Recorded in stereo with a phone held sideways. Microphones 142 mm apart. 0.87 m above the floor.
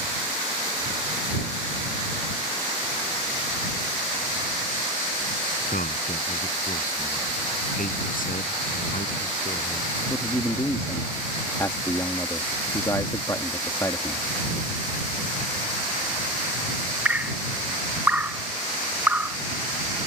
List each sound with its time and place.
5.7 s a man speaking: 75° left (ahead or behind)
10.1 s a man speaking: 25° left (ahead or behind)
17.1 s dripping: 10° right (ahead or behind)